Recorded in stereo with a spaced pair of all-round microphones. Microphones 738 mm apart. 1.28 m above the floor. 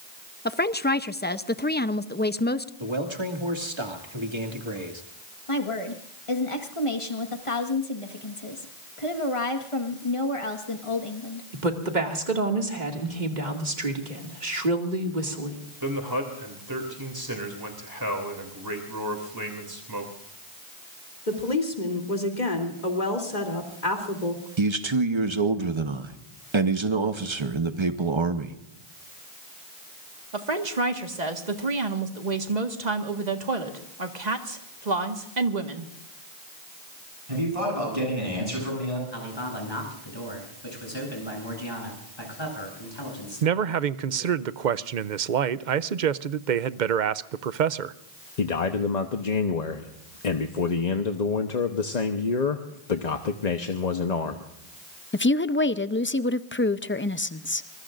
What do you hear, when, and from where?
0.5 s a woman speaking: 15° left (ahead or behind), 0.7 m
2.8 s a man speaking: 40° right (ahead or behind), 2.5 m
5.5 s a woman speaking: 45° left (ahead or behind), 1.7 m
11.5 s a woman speaking: 80° right, 2.5 m
15.8 s a man speaking: 30° right (ahead or behind), 3 m
21.3 s a woman speaking: 80° left, 3.5 m
24.6 s a man speaking: 40° right (ahead or behind), 1.0 m
30.3 s a woman speaking: 70° right (ahead or behind), 1.8 m
37.3 s a man speaking: 50° right (ahead or behind), 9.5 m
39.1 s a man speaking: 35° left (ahead or behind), 8.5 m
43.4 s a man speaking: 80° right, 0.8 m
48.4 s a man speaking: 65° left (ahead or behind), 1.1 m
55.1 s a woman speaking: 15° left (ahead or behind), 0.6 m